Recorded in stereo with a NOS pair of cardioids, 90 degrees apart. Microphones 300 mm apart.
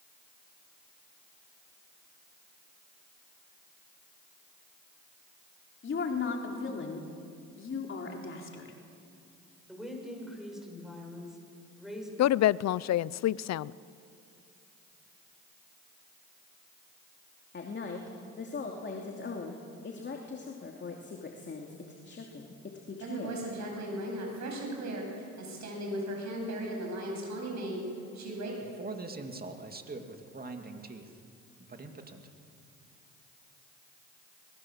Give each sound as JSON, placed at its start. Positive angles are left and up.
{"t": 5.8, "sound": "a woman speaking", "azimuth_deg": 40, "distance_m": 4.0}
{"t": 9.7, "sound": "a woman speaking", "azimuth_deg": 0, "distance_m": 7.5}
{"t": 12.2, "sound": "a woman speaking", "azimuth_deg": 60, "distance_m": 0.6}
{"t": 17.5, "sound": "a woman speaking", "azimuth_deg": 35, "distance_m": 2.5}
{"t": 23.0, "sound": "a woman speaking", "azimuth_deg": -65, "distance_m": 9.0}
{"t": 28.6, "sound": "a man speaking", "azimuth_deg": -30, "distance_m": 2.5}